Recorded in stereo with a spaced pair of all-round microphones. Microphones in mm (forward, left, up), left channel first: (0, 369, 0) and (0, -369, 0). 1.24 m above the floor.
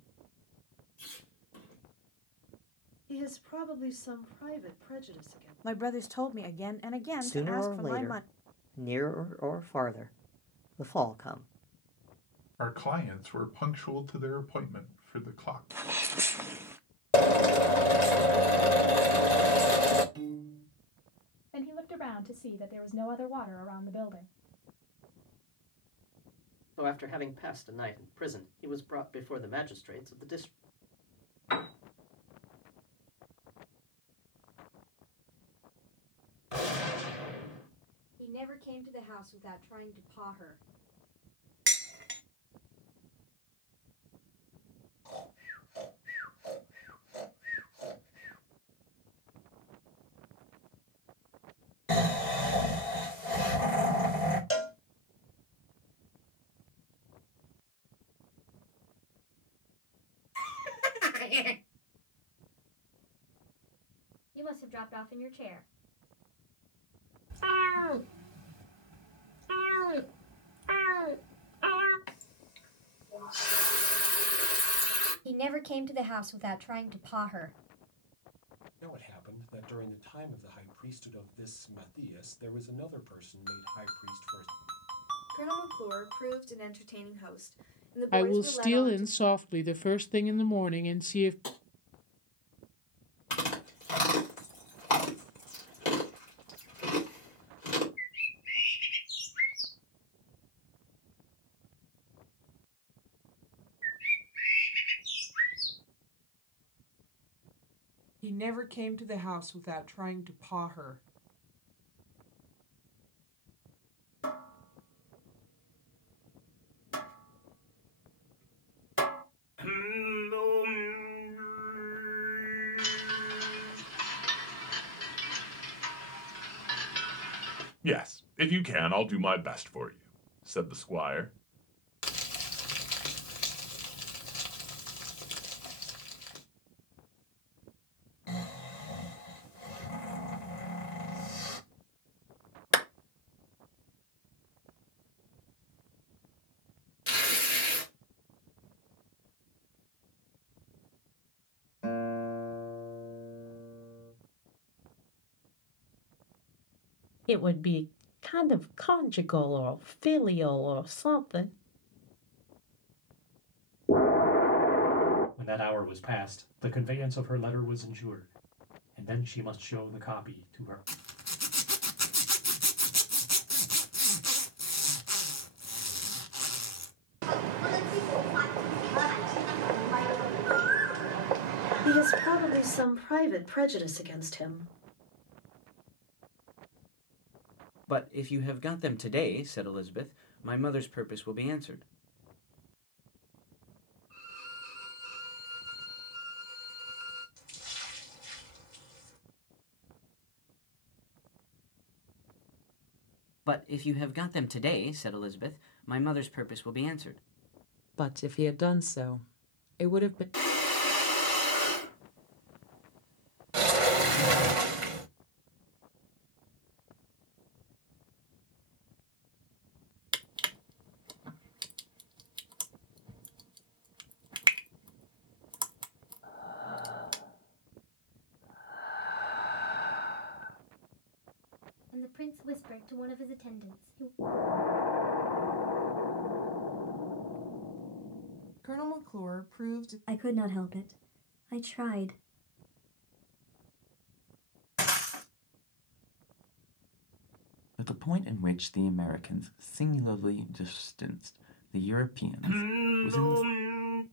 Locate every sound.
1.0 s a squeak: 65° left (ahead or behind), 4.5 m
3.1 s a woman speaking: 50° left (ahead or behind), 2.5 m
5.6 s a woman speaking: 5° left (ahead or behind), 0.8 m
7.2 s a man speaking: 5° left (ahead or behind), 0.7 m
12.6 s a man speaking: 45° left (ahead or behind), 1.1 m
15.7 s a sneeze: 5° right (ahead or behind), 0.6 m
17.1 s a drill: 70° left (ahead or behind), 1.5 m
20.1 s a piano: 5° right (ahead or behind), 1.1 m
21.5 s a woman speaking: 45° left (ahead or behind), 1.3 m
26.8 s a man speaking: 30° left (ahead or behind), 2 m
31.5 s a piano: 50° left (ahead or behind), 3 m
36.5 s a gunshot: 60° left (ahead or behind), 2.5 m
38.2 s a woman speaking: 80° left, 2.5 m
41.7 s dishes clattering: 15° right (ahead or behind), 0.8 m
45.0 s snoring: 80° left, 4 m
51.9 s snoring: 75° left (ahead or behind), 3 m
54.5 s a cowbell: 20° left (ahead or behind), 1.3 m
60.4 s laughter: 55° left (ahead or behind), 2.0 m
64.3 s a woman speaking: 60° left (ahead or behind), 1.5 m
67.3 s a cat meowing: 40° right (ahead or behind), 1.0 m
72.1 s a running tap: 70° left (ahead or behind), 1.2 m
75.2 s a woman speaking: 45° right (ahead or behind), 0.9 m
78.8 s a man speaking: 45° left (ahead or behind), 4 m
83.5 s a ringtone: 50° left (ahead or behind), 3.5 m
85.3 s a woman speaking: 70° left (ahead or behind), 3.5 m
88.1 s a woman speaking: 15° left (ahead or behind), 0.6 m
91.4 s tapping: 30° left (ahead or behind), 1.1 m
93.3 s chewing: 80° left, 3 m
98.0 s a bird: 65° left (ahead or behind), 2 m
103.8 s a bird: 45° left (ahead or behind), 3.5 m
108.2 s a woman speaking: 5° right (ahead or behind), 1.4 m
114.2 s a cupboard door: 15° left (ahead or behind), 1.8 m
119.6 s singing: 85° left, 4.5 m
122.8 s a chime: 20° left (ahead or behind), 1.8 m
127.8 s a man speaking: centre (ahead or behind), 1.1 m
132.0 s crumpling: 60° left (ahead or behind), 1.5 m
138.3 s snoring: 70° left (ahead or behind), 1.4 m
142.7 s a clap: 65° left (ahead or behind), 1.2 m
147.1 s tearing paper: 70° left (ahead or behind), 3.5 m
151.8 s a guitar: 75° left (ahead or behind), 3 m
157.3 s a woman speaking: 55° left (ahead or behind), 0.5 m
163.9 s an explosion: 15° left (ahead or behind), 1.0 m
165.4 s a man speaking: 40° left (ahead or behind), 1.7 m
170.9 s a zipper: 25° left (ahead or behind), 0.9 m
177.2 s a bird: 80° right, 0.5 m
181.8 s a woman speaking: 85° left, 4.5 m
187.9 s a man speaking: 60° left (ahead or behind), 0.8 m
194.1 s a violin: 70° left (ahead or behind), 2.5 m
197.4 s a splash: 85° left, 4.5 m
203.5 s a man speaking: 35° left (ahead or behind), 0.7 m
208.0 s a woman speaking: 85° left, 0.7 m
210.3 s breathing: 35° left (ahead or behind), 0.9 m
213.5 s a sliding door: 50° right (ahead or behind), 0.6 m
220.1 s crushing: 10° right (ahead or behind), 0.5 m
226.2 s breathing: 15° left (ahead or behind), 0.6 m
231.9 s a woman speaking: 35° left (ahead or behind), 2 m
234.2 s an explosion: 40° left (ahead or behind), 0.5 m
238.6 s a woman speaking: 5° left (ahead or behind), 1.3 m
240.1 s a woman speaking: 5° right (ahead or behind), 1.5 m
244.8 s breaking glass: 65° left (ahead or behind), 3.5 m
247.8 s a man speaking: 35° left (ahead or behind), 0.7 m
252.4 s singing: 25° right (ahead or behind), 1.3 m